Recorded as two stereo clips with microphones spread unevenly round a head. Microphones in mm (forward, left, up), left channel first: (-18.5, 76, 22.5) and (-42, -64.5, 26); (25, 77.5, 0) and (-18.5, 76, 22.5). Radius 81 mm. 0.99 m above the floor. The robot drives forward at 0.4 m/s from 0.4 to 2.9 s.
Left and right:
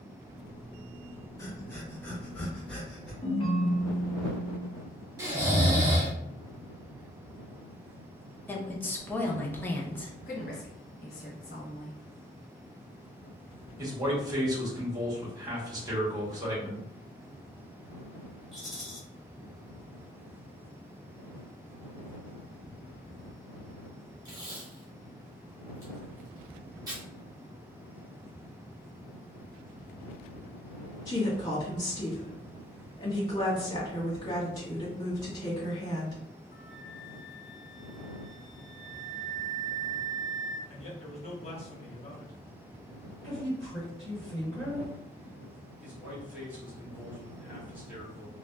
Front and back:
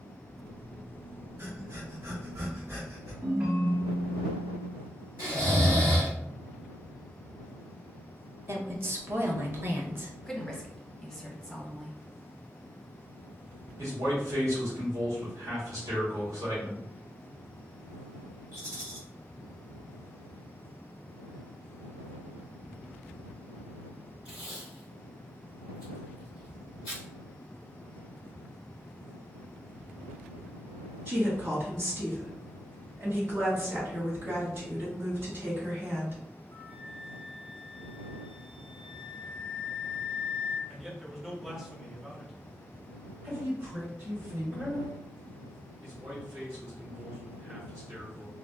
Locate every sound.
1.4 s breathing: 145° left, 0.8 m; by 3.1 s 160° left, 1.3 m
3.2 s a ringtone: 130° left, 0.8 m
5.2 s snoring: 170° right, 0.8 m
8.5 s a woman speaking: 145° left, 0.5 m
10.3 s a woman speaking: 75° left, 1.0 m
13.8 s a man speaking: 160° right, 1.1 m
18.5 s a rattle: 170° left, 1.1 m
24.2 s tape being pulled: 155° right, 1.0 m
31.1 s a woman speaking: 140° left, 1.5 m
36.5 s a flute: 90° left, 1.0 m
40.7 s a man speaking: 80° left, 1.0 m
43.2 s a woman speaking: 165° left, 1.7 m
45.8 s a man speaking: 175° right, 1.4 m